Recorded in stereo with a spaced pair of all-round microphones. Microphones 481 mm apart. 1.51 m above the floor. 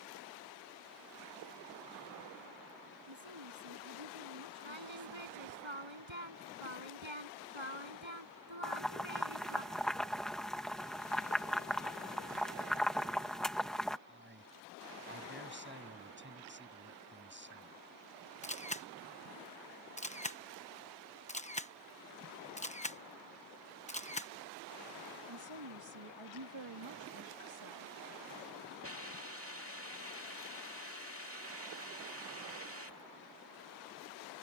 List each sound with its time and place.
3.1 s a woman speaking: 55° right (ahead or behind); by 5.4 s 45° right (ahead or behind)
4.6 s singing: 70° right (ahead or behind)
8.6 s boiling: centre (ahead or behind)
14.1 s a man speaking: 20° right (ahead or behind)
18.4 s a camera shutter: 15° left (ahead or behind)
25.3 s a woman speaking: 65° right (ahead or behind)
28.8 s a hiss: 30° right (ahead or behind)